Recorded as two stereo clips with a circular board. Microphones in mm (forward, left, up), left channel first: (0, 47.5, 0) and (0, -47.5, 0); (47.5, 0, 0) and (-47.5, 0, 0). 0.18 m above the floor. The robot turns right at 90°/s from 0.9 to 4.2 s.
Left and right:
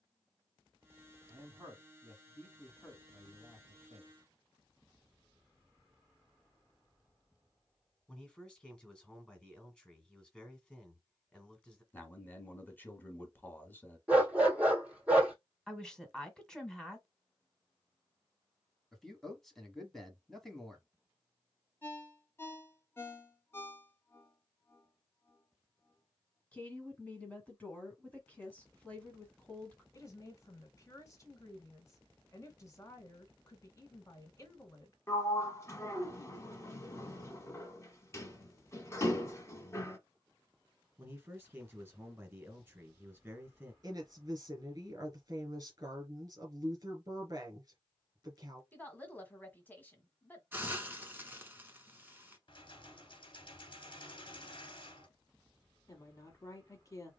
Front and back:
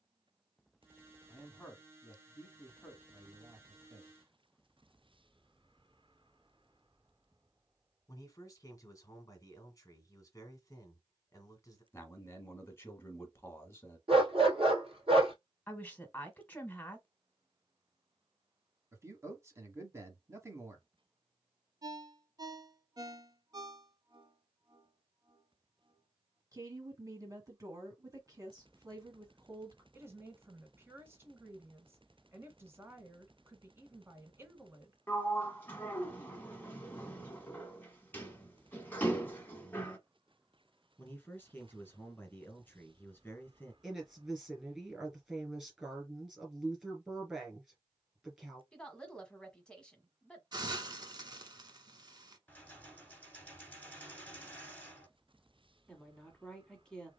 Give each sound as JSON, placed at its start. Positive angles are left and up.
{"t": 1.3, "sound": "a man speaking", "azimuth_deg": -85, "distance_m": 1.1}
{"t": 8.1, "sound": "a man speaking", "azimuth_deg": 20, "distance_m": 1.6}
{"t": 11.9, "sound": "a man speaking", "azimuth_deg": 40, "distance_m": 1.2}
{"t": 14.1, "sound": "a dog barking", "azimuth_deg": -165, "distance_m": 1.6}
{"t": 15.7, "sound": "a woman speaking", "azimuth_deg": 20, "distance_m": 1.0}
{"t": 18.9, "sound": "a man speaking", "azimuth_deg": 170, "distance_m": 1.1}
{"t": 21.8, "sound": "a ringtone", "azimuth_deg": 150, "distance_m": 0.7}
{"t": 26.5, "sound": "a woman speaking", "azimuth_deg": 155, "distance_m": 1.7}
{"t": 29.9, "sound": "a woman speaking", "azimuth_deg": 125, "distance_m": 1.4}
{"t": 35.1, "sound": "a sliding door", "azimuth_deg": 55, "distance_m": 1.0}
{"t": 41.0, "sound": "a man speaking", "azimuth_deg": -45, "distance_m": 1.3}
{"t": 43.8, "sound": "a woman speaking", "azimuth_deg": -110, "distance_m": 1.6}
{"t": 48.7, "sound": "a woman speaking", "azimuth_deg": 60, "distance_m": 1.1}
{"t": 50.5, "sound": "a hiss", "azimuth_deg": -155, "distance_m": 0.9}
{"t": 52.5, "sound": "keys jangling", "azimuth_deg": 70, "distance_m": 1.5}
{"t": 55.9, "sound": "a woman speaking", "azimuth_deg": 75, "distance_m": 1.4}